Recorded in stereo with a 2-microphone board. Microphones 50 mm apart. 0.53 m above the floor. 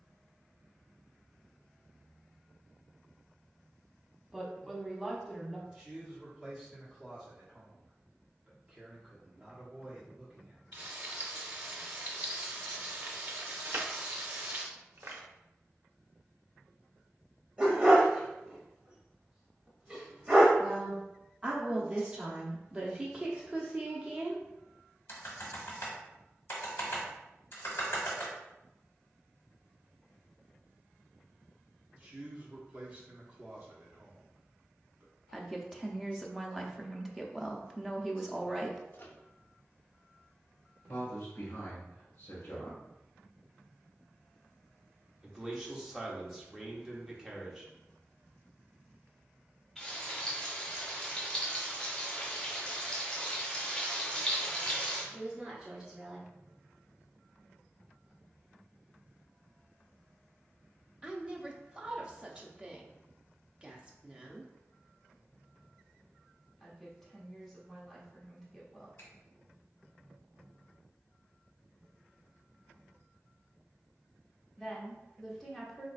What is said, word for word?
But whether he liked it or not, Shoes were placed in a closet at home, but Karen could not avoid looking at them. Well, I will this time, but if he kicks Pussy again, Shoes were placed in a closet at home. I'd give ten years of my life for him to get well, to know he was all right. "Father's behind," said John. A glacial silence reigned in the carriage. It was not George's relic. I never thought of such a thing, gasped Nan. I'd give ten years of my life for him to get well. Then, lifting up her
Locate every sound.
4.3 s a woman speaking: 5° right (ahead or behind), 1.0 m
5.7 s a man speaking: 15° right (ahead or behind), 1.3 m
10.7 s frying: 45° right (ahead or behind), 0.7 m
13.7 s crushing: 60° right (ahead or behind), 0.7 m
17.6 s a dog barking: 15° right (ahead or behind), 1.0 m
20.6 s a woman speaking: 20° right (ahead or behind), 0.9 m
25.1 s typing on a keyboard: 50° left (ahead or behind), 1.9 m
31.9 s a man speaking: 30° right (ahead or behind), 1.0 m
35.3 s a woman speaking: 5° right (ahead or behind), 0.6 m
38.9 s a microwave: 45° left (ahead or behind), 0.6 m
40.9 s a man speaking: 40° left (ahead or behind), 1.8 m
45.2 s a man speaking: 10° right (ahead or behind), 1.0 m
49.8 s frying: 20° left (ahead or behind), 1.3 m
55.1 s a woman speaking: 10° right (ahead or behind), 1.1 m
61.0 s a woman speaking: 20° right (ahead or behind), 0.7 m
66.6 s a woman speaking: 5° left (ahead or behind), 1.5 m
69.0 s a finger snap: 50° left (ahead or behind), 1.6 m
74.6 s a woman speaking: 5° left (ahead or behind), 1.2 m